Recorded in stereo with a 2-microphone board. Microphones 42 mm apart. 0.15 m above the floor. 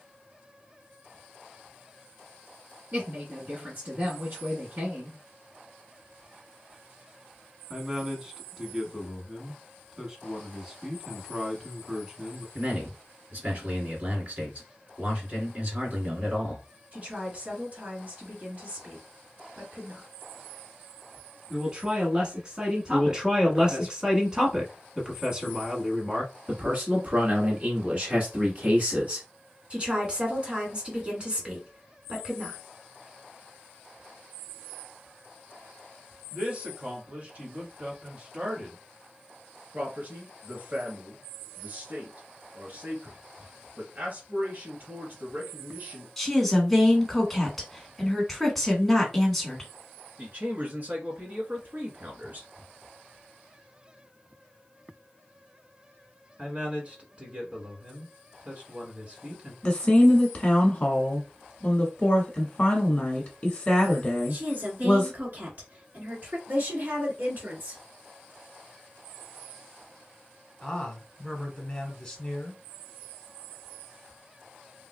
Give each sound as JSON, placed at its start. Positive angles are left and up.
{"t": 2.9, "sound": "a woman speaking", "side_deg": -45, "distance_m": 2.0}
{"t": 7.7, "sound": "a man speaking", "side_deg": -15, "distance_m": 1.0}
{"t": 12.6, "sound": "a man speaking", "side_deg": -40, "distance_m": 1.9}
{"t": 16.9, "sound": "a woman speaking", "side_deg": -35, "distance_m": 1.8}
{"t": 21.5, "sound": "a man speaking", "side_deg": -20, "distance_m": 1.1}
{"t": 22.9, "sound": "a man speaking", "side_deg": -20, "distance_m": 1.1}
{"t": 26.5, "sound": "a man speaking", "side_deg": -35, "distance_m": 1.3}
{"t": 29.7, "sound": "a woman speaking", "side_deg": -30, "distance_m": 1.6}
{"t": 36.3, "sound": "a man speaking", "side_deg": -35, "distance_m": 1.5}
{"t": 39.7, "sound": "a man speaking", "side_deg": -40, "distance_m": 1.9}
{"t": 46.2, "sound": "a woman speaking", "side_deg": 0, "distance_m": 1.1}
{"t": 50.2, "sound": "a man speaking", "side_deg": -40, "distance_m": 1.5}
{"t": 56.4, "sound": "a man speaking", "side_deg": -30, "distance_m": 1.3}
{"t": 59.6, "sound": "a woman speaking", "side_deg": 30, "distance_m": 1.2}
{"t": 64.3, "sound": "a woman speaking", "side_deg": -50, "distance_m": 1.7}
{"t": 66.5, "sound": "a woman speaking", "side_deg": -50, "distance_m": 1.9}
{"t": 70.6, "sound": "a man speaking", "side_deg": 15, "distance_m": 1.2}